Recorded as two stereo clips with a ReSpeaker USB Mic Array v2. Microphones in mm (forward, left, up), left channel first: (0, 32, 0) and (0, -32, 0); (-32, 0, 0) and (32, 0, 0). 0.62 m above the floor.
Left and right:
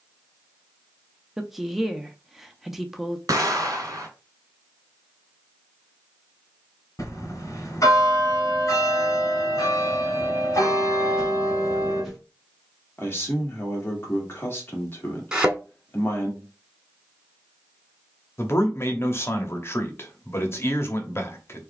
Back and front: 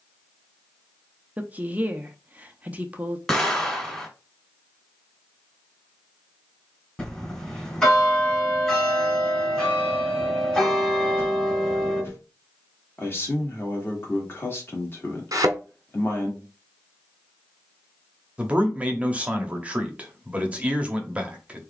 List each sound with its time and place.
1.4 s a woman speaking: 5° right, 0.5 m
3.3 s an explosion: 100° right, 1.6 m
7.0 s a bell: 105° left, 2 m
11.2 s a whoosh: 175° right, 1.2 m
13.0 s a man speaking: 135° left, 1.5 m
15.3 s a thud: 15° right, 1.4 m
18.4 s a man speaking: 65° left, 0.9 m